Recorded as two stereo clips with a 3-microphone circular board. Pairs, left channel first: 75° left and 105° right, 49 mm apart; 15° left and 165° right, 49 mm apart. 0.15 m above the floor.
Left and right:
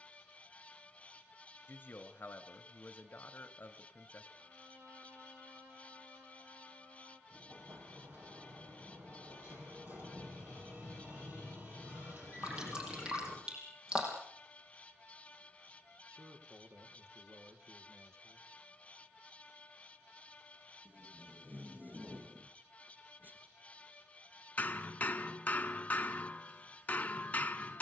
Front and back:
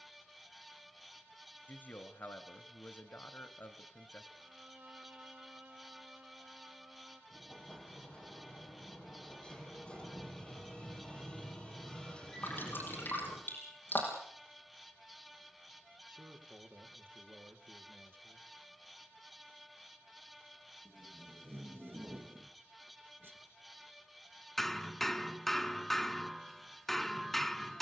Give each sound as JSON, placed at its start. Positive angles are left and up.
{"t": 1.7, "sound": "a man speaking", "azimuth_deg": 40, "distance_m": 1.8}
{"t": 4.4, "sound": "a violin", "azimuth_deg": -115, "distance_m": 6.0}
{"t": 7.3, "sound": "an explosion", "azimuth_deg": -60, "distance_m": 5.5}
{"t": 12.4, "sound": "dripping", "azimuth_deg": -35, "distance_m": 6.5}
{"t": 16.1, "sound": "a man speaking", "azimuth_deg": -130, "distance_m": 4.0}
{"t": 20.9, "sound": "tape being pulled", "azimuth_deg": -145, "distance_m": 2.0}
{"t": 24.6, "sound": "hammering", "azimuth_deg": 95, "distance_m": 1.0}